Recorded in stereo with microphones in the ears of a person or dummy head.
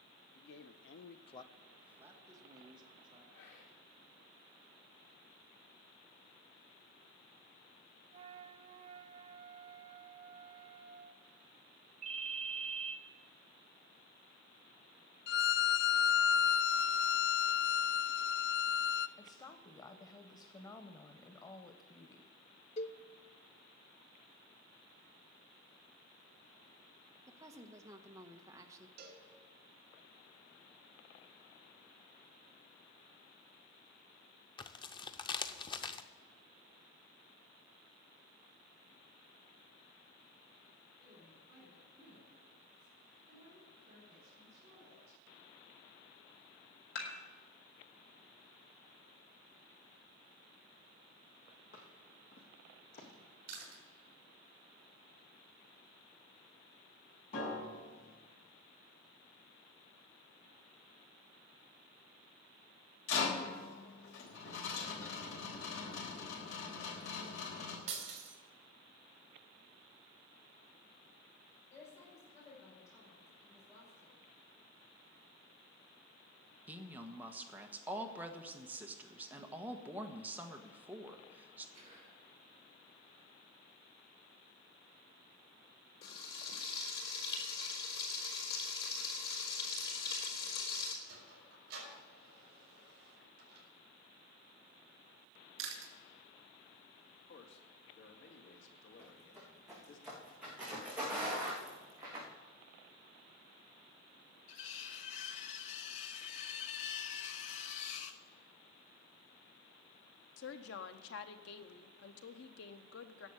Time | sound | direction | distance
0.3 | a man speaking | 60° left (ahead or behind) | 1.1 m
3.3 | whispering | 65° left (ahead or behind) | 1.2 m
8.1 | a flute | 35° right (ahead or behind) | 0.7 m
12.0 | a ringtone | 45° right (ahead or behind) | 2.5 m
15.3 | a violin | 55° left (ahead or behind) | 0.5 m
19.2 | a woman speaking | 25° left (ahead or behind) | 0.8 m
22.8 | a cowbell | 35° left (ahead or behind) | 0.5 m
27.3 | a woman speaking | 20° right (ahead or behind) | 1.0 m
29.0 | a cowbell | 55° right (ahead or behind) | 2 m
34.6 | tearing paper | 25° left (ahead or behind) | 0.6 m
41.0 | a woman speaking | 40° right (ahead or behind) | 5 m
47.0 | dishes clattering | 60° left (ahead or behind) | 4.5 m
51.7 | footsteps | 50° left (ahead or behind) | 5.5 m
53.5 | chewing | 55° right (ahead or behind) | 4.5 m
57.3 | a piano | 45° left (ahead or behind) | 5.5 m
63.1 | a rattle | 75° left (ahead or behind) | 3.5 m
67.9 | breaking glass | 40° right (ahead or behind) | 2.5 m
71.7 | a woman speaking | 15° left (ahead or behind) | 5.5 m
76.7 | a woman speaking | 10° right (ahead or behind) | 1.1 m
81.8 | whispering | 20° right (ahead or behind) | 5 m
86.0 | frying | 85° left | 4 m
91.0 | a sliding door | 60° right (ahead or behind) | 5 m
95.6 | chewing | 80° right | 3 m
97.3 | a man speaking | 70° left (ahead or behind) | 2 m
99.0 | footsteps | 5° left (ahead or behind) | 4.5 m
104.5 | cutlery clinking | 45° left (ahead or behind) | 0.7 m
110.4 | a woman speaking | 70° left (ahead or behind) | 0.9 m